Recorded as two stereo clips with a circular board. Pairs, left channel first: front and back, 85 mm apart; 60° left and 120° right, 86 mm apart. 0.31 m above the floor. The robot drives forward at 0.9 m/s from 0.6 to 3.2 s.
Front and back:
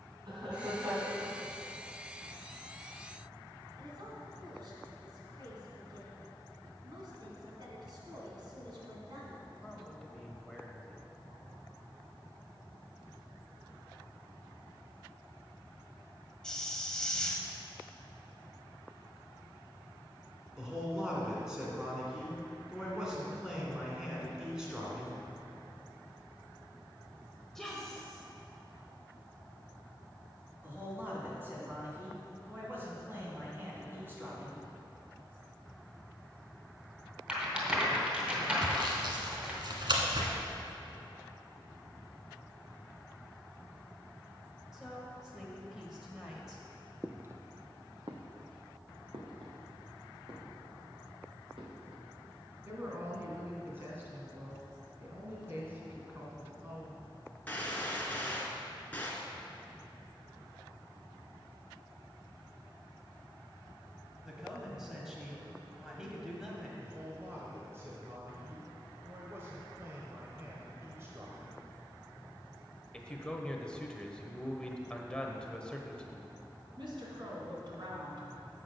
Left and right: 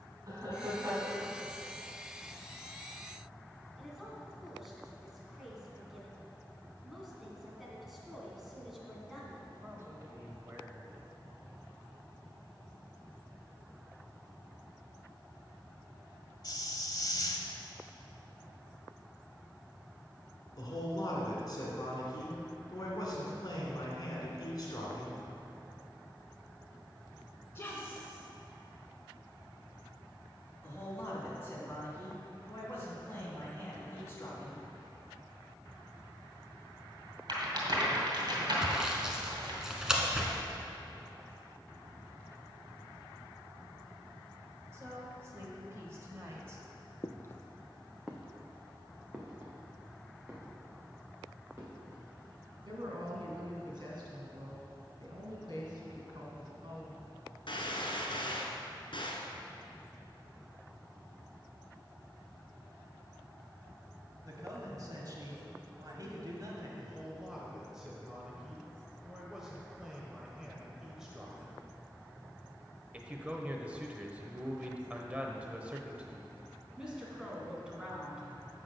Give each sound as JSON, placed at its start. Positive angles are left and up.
{"t": 0.3, "sound": "laughter", "azimuth_deg": -160, "distance_m": 2.0}
{"t": 3.8, "sound": "a woman speaking", "azimuth_deg": 155, "distance_m": 2.5}
{"t": 9.6, "sound": "a man speaking", "azimuth_deg": -85, "distance_m": 1.6}
{"t": 16.4, "sound": "a hiss", "azimuth_deg": 80, "distance_m": 0.9}
{"t": 20.6, "sound": "a man speaking", "azimuth_deg": 95, "distance_m": 2.5}
{"t": 27.6, "sound": "a woman speaking", "azimuth_deg": 80, "distance_m": 1.1}
{"t": 30.6, "sound": "a man speaking", "azimuth_deg": 120, "distance_m": 3.0}
{"t": 37.3, "sound": "a rattle", "azimuth_deg": -105, "distance_m": 2.0}
{"t": 38.6, "sound": "sawing", "azimuth_deg": 160, "distance_m": 1.3}
{"t": 44.7, "sound": "a woman speaking", "azimuth_deg": -100, "distance_m": 1.6}
{"t": 47.0, "sound": "footsteps", "azimuth_deg": 105, "distance_m": 0.6}
{"t": 52.6, "sound": "a woman speaking", "azimuth_deg": -125, "distance_m": 3.0}
{"t": 57.5, "sound": "a gunshot", "azimuth_deg": 70, "distance_m": 1.3}
{"t": 64.2, "sound": "a man speaking", "azimuth_deg": -100, "distance_m": 1.8}
{"t": 66.8, "sound": "a man speaking", "azimuth_deg": 160, "distance_m": 1.3}
{"t": 72.9, "sound": "a man speaking", "azimuth_deg": -65, "distance_m": 0.9}
{"t": 76.8, "sound": "a woman speaking", "azimuth_deg": 160, "distance_m": 2.5}